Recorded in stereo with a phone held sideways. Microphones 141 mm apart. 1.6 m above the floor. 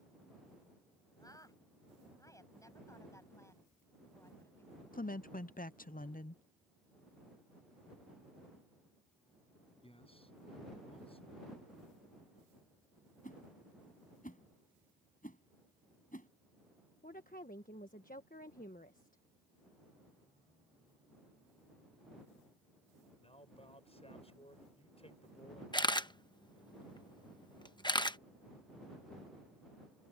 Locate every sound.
1.2 s a woman speaking: 25° left (ahead or behind); by 4.8 s 15° left (ahead or behind)
4.9 s a woman speaking: 80° left
9.8 s a man speaking: 40° left (ahead or behind)
13.2 s a whoosh: 70° left (ahead or behind)
17.0 s a woman speaking: 75° left (ahead or behind)
23.2 s a man speaking: 45° left (ahead or behind)
25.7 s a camera shutter: 30° left (ahead or behind)